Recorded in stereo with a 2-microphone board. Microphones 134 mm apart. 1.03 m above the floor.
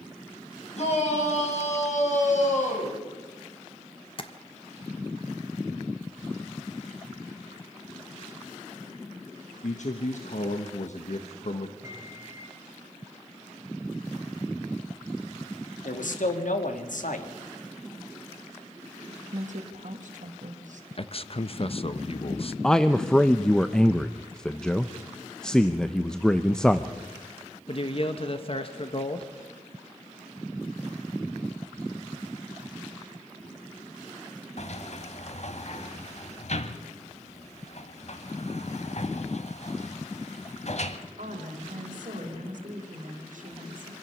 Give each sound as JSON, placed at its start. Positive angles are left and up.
{"t": 0.8, "sound": "a shout", "side_deg": 55, "distance_m": 7.0}
{"t": 4.2, "sound": "tapping", "side_deg": 40, "distance_m": 1.5}
{"t": 9.6, "sound": "a man speaking", "side_deg": 65, "distance_m": 1.3}
{"t": 11.8, "sound": "a microwave", "side_deg": -25, "distance_m": 4.5}
{"t": 15.8, "sound": "a man speaking", "side_deg": 75, "distance_m": 2.0}
{"t": 19.3, "sound": "a woman speaking", "side_deg": -70, "distance_m": 1.9}
{"t": 21.0, "sound": "a man speaking", "side_deg": 45, "distance_m": 0.9}
{"t": 22.6, "sound": "a man speaking", "side_deg": 5, "distance_m": 0.7}
{"t": 27.7, "sound": "a man speaking", "side_deg": 45, "distance_m": 1.3}
{"t": 34.6, "sound": "a sliding door", "side_deg": 55, "distance_m": 1.5}
{"t": 41.2, "sound": "a woman speaking", "side_deg": -75, "distance_m": 3.0}